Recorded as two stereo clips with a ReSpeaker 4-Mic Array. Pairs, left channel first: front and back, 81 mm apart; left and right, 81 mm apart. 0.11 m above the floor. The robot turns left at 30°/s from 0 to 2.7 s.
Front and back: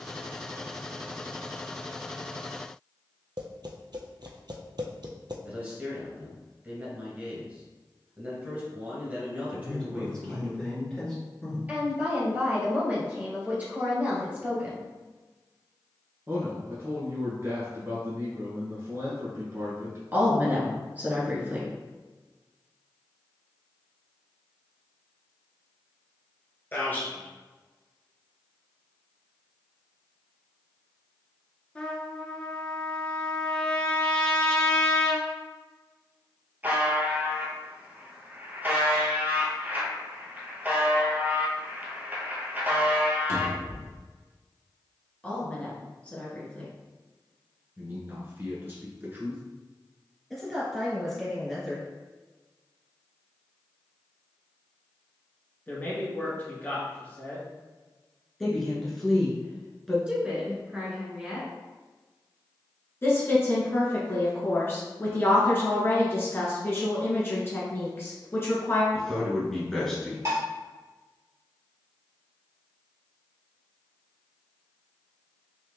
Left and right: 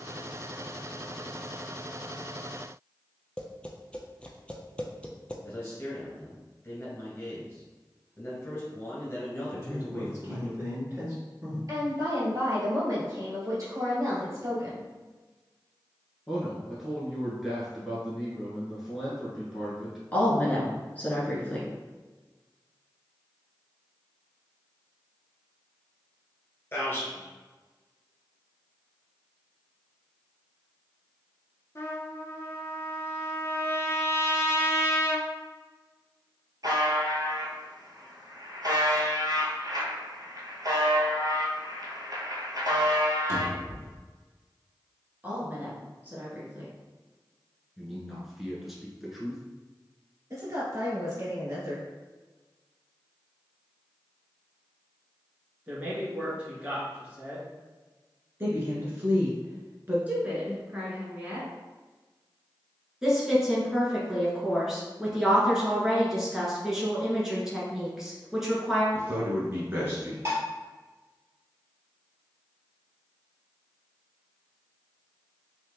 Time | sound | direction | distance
3.4 | tapping | 165° left | 0.6 m
5.5 | a man speaking | 120° left | 1.9 m
9.5 | a man speaking | 60° right | 1.8 m
11.7 | a woman speaking | 115° right | 1.8 m
16.3 | a man speaking | 175° right | 1.3 m
20.1 | a woman speaking | 140° left | 1.2 m
26.7 | a man speaking | 45° left | 1.7 m
31.8 | a trumpet | 65° left | 0.6 m
36.6 | a buzzer | 115° right | 1.0 m
43.3 | a cupboard door | 140° right | 1.6 m
45.2 | a woman speaking | 55° right | 1.7 m
47.8 | a man speaking | 175° right | 1.2 m
50.3 | a woman speaking | 90° right | 1.9 m
55.7 | a man speaking | 35° right | 1.9 m
58.4 | a woman speaking | 90° right | 1.2 m
60.1 | a woman speaking | 125° right | 1.5 m
63.0 | a woman speaking | 10° right | 1.5 m
68.9 | a man speaking | 80° right | 1.2 m
70.2 | dishes clattering | 140° right | 1.8 m